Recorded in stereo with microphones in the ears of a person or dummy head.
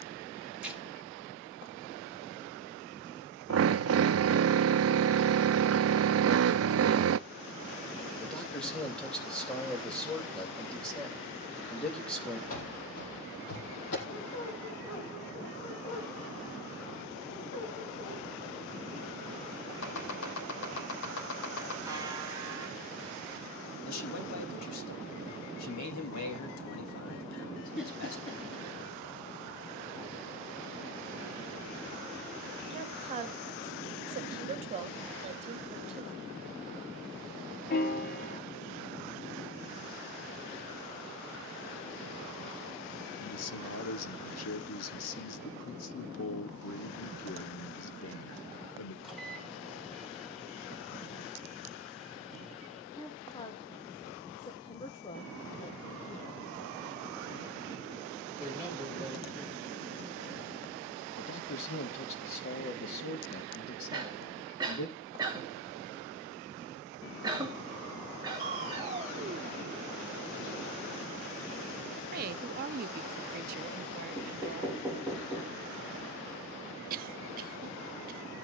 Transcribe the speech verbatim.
The doctor's hand touched the star of the sword head on Dick's head, and Dick exclaimed, and she went back interested. She made him weigh her twenty-five pounds, his best friend. Dear Pug, September twelfth, nineteen fourteen. And the sonatas and concertos he sees the princely bowl bravely carrying in his bed in the car. Dear Pug, September twelfth, nineteen fifteen. Their number fell apart. The doctor's hand touched the star of the sword head on Dick's head, and Dick... Pray, who are you, beautiful creature? Inquired Pandora.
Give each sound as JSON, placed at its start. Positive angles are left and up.
{"t": 0.5, "sound": "tearing paper", "side_deg": -5, "distance_m": 1.9}
{"t": 3.5, "sound": "a drill", "side_deg": -65, "distance_m": 0.6}
{"t": 8.2, "sound": "a man speaking", "side_deg": 10, "distance_m": 3.0}
{"t": 12.5, "sound": "running footsteps", "side_deg": 45, "distance_m": 3.0}
{"t": 14.1, "sound": "a squeak", "side_deg": 40, "distance_m": 6.5}
{"t": 19.8, "sound": "chopping", "side_deg": 70, "distance_m": 4.0}
{"t": 21.9, "sound": "a buzzer", "side_deg": -15, "distance_m": 4.5}
{"t": 23.9, "sound": "a man speaking", "side_deg": 85, "distance_m": 3.0}
{"t": 27.8, "sound": "a giggle", "side_deg": 60, "distance_m": 7.0}
{"t": 32.7, "sound": "a woman speaking", "side_deg": -30, "distance_m": 3.0}
{"t": 37.7, "sound": "a piano", "side_deg": 45, "distance_m": 1.2}
{"t": 43.2, "sound": "a man speaking", "side_deg": 75, "distance_m": 1.4}
{"t": 49.0, "sound": "a microwave", "side_deg": -5, "distance_m": 1.5}
{"t": 52.9, "sound": "a woman speaking", "side_deg": 25, "distance_m": 1.6}
{"t": 58.4, "sound": "a man speaking", "side_deg": 15, "distance_m": 2.5}
{"t": 61.2, "sound": "a man speaking", "side_deg": 50, "distance_m": 1.6}
{"t": 63.9, "sound": "a cough", "side_deg": -20, "distance_m": 3.5}
{"t": 68.4, "sound": "crushing", "side_deg": -35, "distance_m": 0.9}
{"t": 72.1, "sound": "a woman speaking", "side_deg": -50, "distance_m": 0.9}
{"t": 74.2, "sound": "knocking", "side_deg": -10, "distance_m": 2.5}
{"t": 76.9, "sound": "a cough", "side_deg": -45, "distance_m": 0.6}